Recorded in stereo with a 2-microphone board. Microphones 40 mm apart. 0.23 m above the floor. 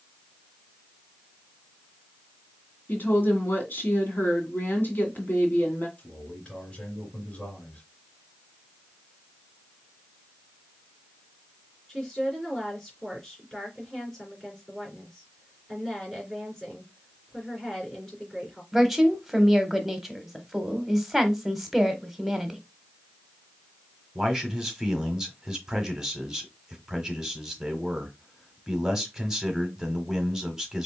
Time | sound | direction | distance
2.9 | a woman speaking | 55° left (ahead or behind) | 1.9 m
6.0 | a man speaking | 25° left (ahead or behind) | 2.5 m
11.9 | a woman speaking | 5° left (ahead or behind) | 3 m
18.7 | a woman speaking | centre (ahead or behind) | 1.0 m
24.1 | a man speaking | 10° right (ahead or behind) | 1.3 m